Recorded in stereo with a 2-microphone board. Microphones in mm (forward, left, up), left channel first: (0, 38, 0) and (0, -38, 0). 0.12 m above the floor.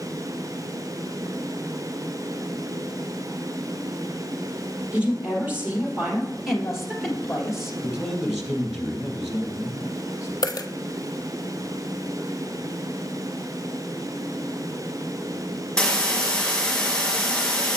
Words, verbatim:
Did you ever see a fire in the second place? The plan that is coming to your head is not that.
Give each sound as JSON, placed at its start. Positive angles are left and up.
{"t": 4.9, "sound": "a woman speaking", "side_deg": -15, "distance_m": 3.5}
{"t": 6.5, "sound": "a woman speaking", "side_deg": -5, "distance_m": 2.0}
{"t": 7.8, "sound": "a man speaking", "side_deg": 0, "distance_m": 2.5}
{"t": 10.4, "sound": "a dropped coin", "side_deg": 60, "distance_m": 0.6}
{"t": 15.8, "sound": "a hiss", "side_deg": 10, "distance_m": 3.0}